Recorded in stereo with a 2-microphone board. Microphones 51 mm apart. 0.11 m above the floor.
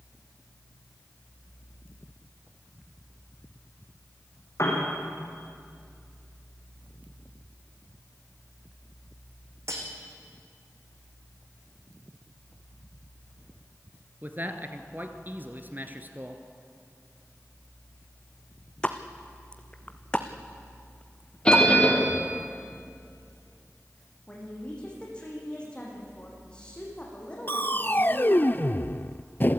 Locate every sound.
4.6 s a piano: 55° left (ahead or behind), 5.5 m
9.7 s cutlery clinking: 60° right (ahead or behind), 4 m
14.2 s a man speaking: 35° right (ahead or behind), 1.8 m
18.8 s a pop: 15° left (ahead or behind), 1.5 m
21.4 s a bell: 15° left (ahead or behind), 3.5 m
24.3 s a woman speaking: 20° left (ahead or behind), 7.5 m
27.5 s crushing: 40° left (ahead or behind), 0.5 m